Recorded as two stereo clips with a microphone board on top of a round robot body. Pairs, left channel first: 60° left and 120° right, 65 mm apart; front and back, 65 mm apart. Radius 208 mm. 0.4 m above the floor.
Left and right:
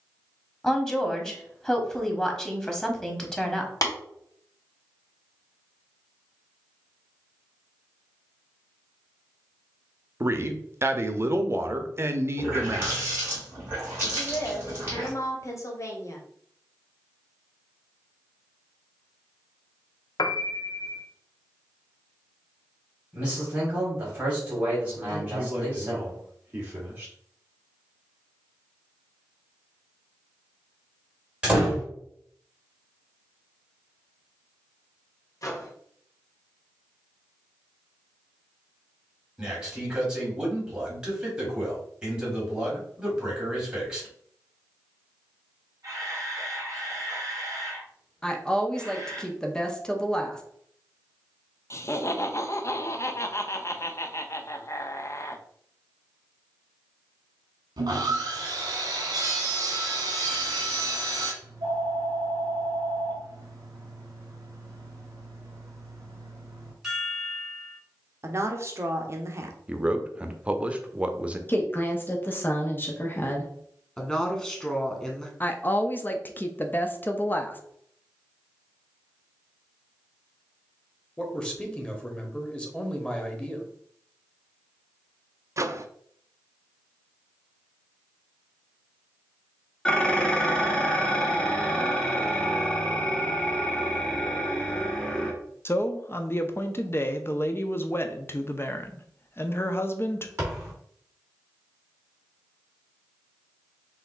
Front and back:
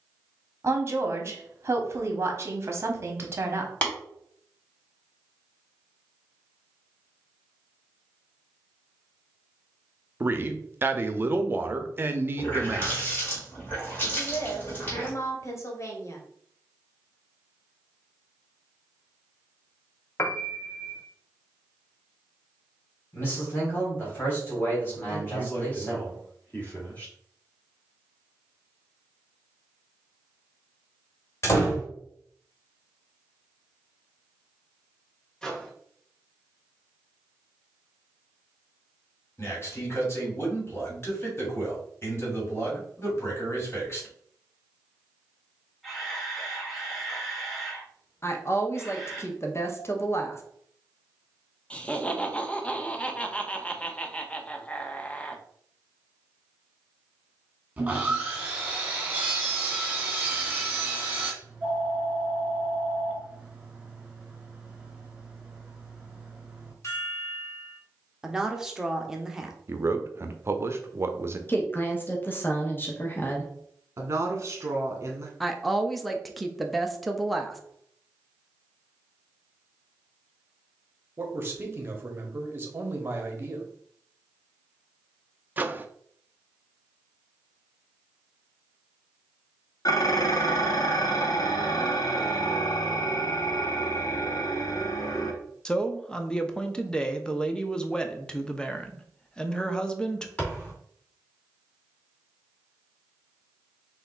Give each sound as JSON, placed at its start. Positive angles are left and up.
{"t": 0.6, "sound": "a woman speaking", "azimuth_deg": 140, "distance_m": 1.5}
{"t": 3.8, "sound": "tapping", "azimuth_deg": 65, "distance_m": 2.5}
{"t": 10.2, "sound": "a man speaking", "azimuth_deg": -140, "distance_m": 1.0}
{"t": 12.4, "sound": "a running tap", "azimuth_deg": -65, "distance_m": 3.0}
{"t": 14.2, "sound": "a woman speaking", "azimuth_deg": 35, "distance_m": 1.6}
{"t": 20.2, "sound": "a piano", "azimuth_deg": 50, "distance_m": 0.6}
{"t": 23.1, "sound": "a man speaking", "azimuth_deg": -50, "distance_m": 3.0}
{"t": 25.1, "sound": "a man speaking", "azimuth_deg": -60, "distance_m": 2.5}
{"t": 31.4, "sound": "a door slam", "azimuth_deg": -50, "distance_m": 2.5}
{"t": 35.4, "sound": "a microwave", "azimuth_deg": 75, "distance_m": 1.5}
{"t": 39.4, "sound": "a man speaking", "azimuth_deg": -45, "distance_m": 2.5}
{"t": 45.8, "sound": "a camera shutter", "azimuth_deg": -85, "distance_m": 3.0}
{"t": 48.2, "sound": "a woman speaking", "azimuth_deg": -10, "distance_m": 1.2}
{"t": 51.7, "sound": "laughter", "azimuth_deg": 65, "distance_m": 1.0}
{"t": 57.8, "sound": "sawing", "azimuth_deg": -105, "distance_m": 1.5}
{"t": 61.4, "sound": "a phone ringing", "azimuth_deg": -100, "distance_m": 2.0}
{"t": 66.8, "sound": "a chime", "azimuth_deg": -40, "distance_m": 2.5}
{"t": 68.2, "sound": "a woman speaking", "azimuth_deg": -100, "distance_m": 1.2}
{"t": 69.7, "sound": "a man speaking", "azimuth_deg": 180, "distance_m": 1.0}
{"t": 71.5, "sound": "a woman speaking", "azimuth_deg": 30, "distance_m": 1.2}
{"t": 74.0, "sound": "a woman speaking", "azimuth_deg": 140, "distance_m": 1.6}
{"t": 75.4, "sound": "a woman speaking", "azimuth_deg": 90, "distance_m": 0.8}
{"t": 81.2, "sound": "a man speaking", "azimuth_deg": 130, "distance_m": 1.5}
{"t": 85.6, "sound": "a microwave", "azimuth_deg": -125, "distance_m": 0.7}
{"t": 89.8, "sound": "dishes clattering", "azimuth_deg": -15, "distance_m": 1.1}
{"t": 95.7, "sound": "a man speaking", "azimuth_deg": 70, "distance_m": 0.9}
{"t": 100.4, "sound": "a thud", "azimuth_deg": -70, "distance_m": 3.0}